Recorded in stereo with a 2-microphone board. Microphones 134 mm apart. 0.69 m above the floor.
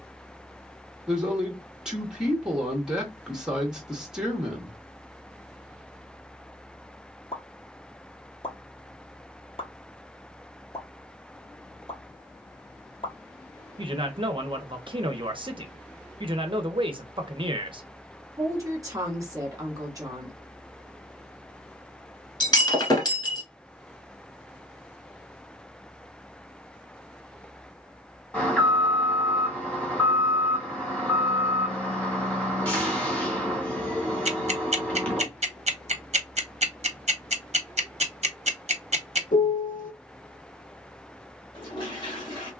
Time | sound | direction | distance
1.1 | a woman speaking | 5° right (ahead or behind) | 0.7 m
7.3 | a pop | 45° left (ahead or behind) | 0.9 m
13.8 | a man speaking | 40° right (ahead or behind) | 0.6 m
18.4 | a woman speaking | 25° right (ahead or behind) | 1.1 m
22.4 | breaking glass | 35° left (ahead or behind) | 1.2 m
28.3 | an alarm | 10° left (ahead or behind) | 1.5 m
34.2 | ticking | 50° right (ahead or behind) | 0.6 m
39.3 | a piano | 85° left | 0.6 m
41.5 | a toilet flushing | 35° left (ahead or behind) | 1.3 m